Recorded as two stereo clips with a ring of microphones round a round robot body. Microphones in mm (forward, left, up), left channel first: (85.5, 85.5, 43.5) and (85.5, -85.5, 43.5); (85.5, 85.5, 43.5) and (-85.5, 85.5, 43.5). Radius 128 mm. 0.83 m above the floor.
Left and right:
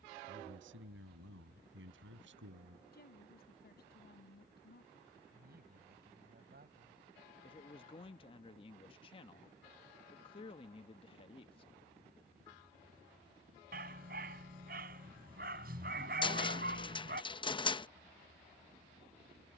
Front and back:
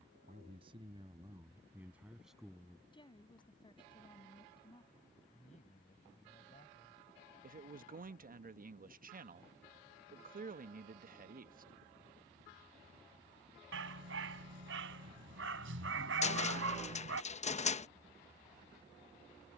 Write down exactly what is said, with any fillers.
I've been sitting there alone the entire school week. Jerry was the first to want to lift him up. If it was going to enter the English Channel, it clearly needed to head east.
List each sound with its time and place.
0.3 s a man speaking: 115° right; by 2.8 s 85° right
2.9 s a woman speaking: 60° left
5.3 s a woman speaking: 60° right
7.4 s a man speaking: 150° left
13.7 s a dog barking: 145° right
16.2 s a cupboard door: 35° left